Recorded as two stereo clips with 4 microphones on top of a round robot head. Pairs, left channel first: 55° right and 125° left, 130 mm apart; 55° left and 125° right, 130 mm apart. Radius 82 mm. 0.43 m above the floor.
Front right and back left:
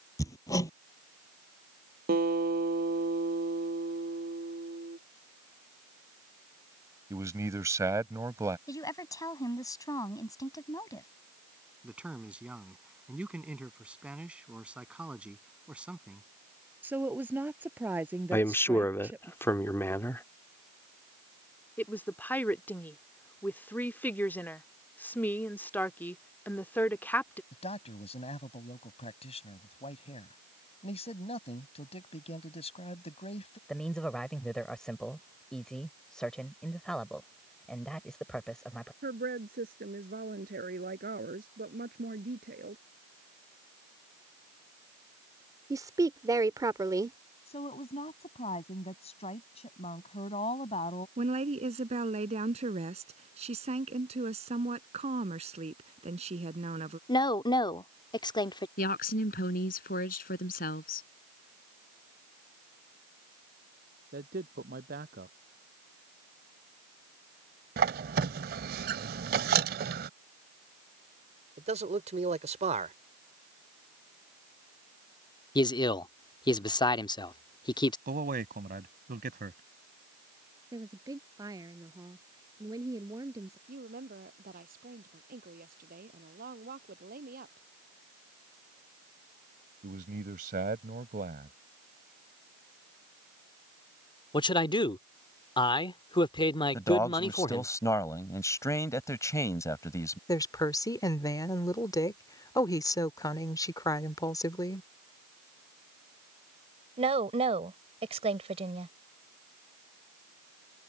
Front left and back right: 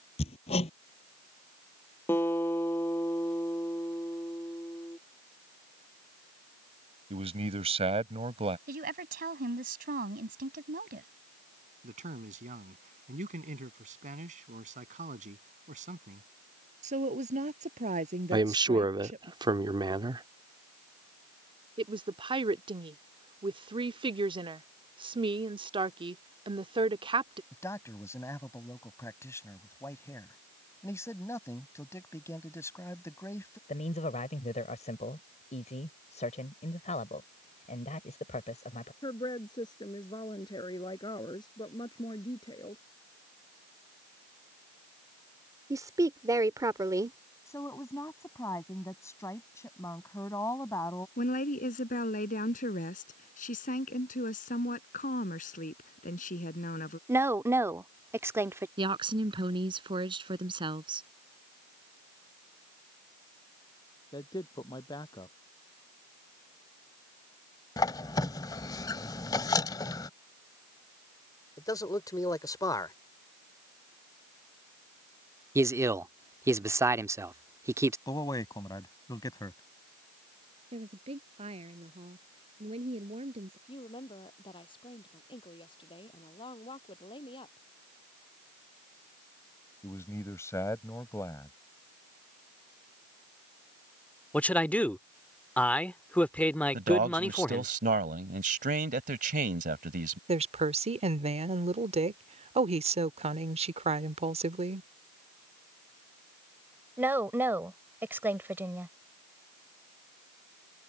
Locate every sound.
0.2 s hammering: 10° left
2.1 s a guitar: 130° left
7.1 s a man speaking: 170° right
8.7 s a woman speaking: 120° right
11.8 s a man speaking: 155° right
16.8 s a woman speaking: 160° right
18.3 s a man speaking: 115° right
21.8 s a woman speaking: 125° right
27.5 s a man speaking: 15° right
33.7 s a man speaking: 30° left
39.0 s a woman speaking: 115° left
45.7 s a woman speaking: straight behind
47.5 s a woman speaking: 15° right
51.2 s a woman speaking: 80° left
57.1 s a woman speaking: 70° right
58.8 s a woman speaking: 70° right
64.1 s a man speaking: 115° left
67.8 s a squeak: 120° left
71.6 s a man speaking: 115° left
75.5 s a man speaking: 70° right
78.1 s a man speaking: 120° left
80.7 s a woman speaking: 170° right
83.7 s a woman speaking: 110° left
89.8 s a man speaking: 125° left
94.3 s a man speaking: 20° right
96.7 s a man speaking: 125° right
100.3 s a woman speaking: 110° right
107.0 s a woman speaking: 160° left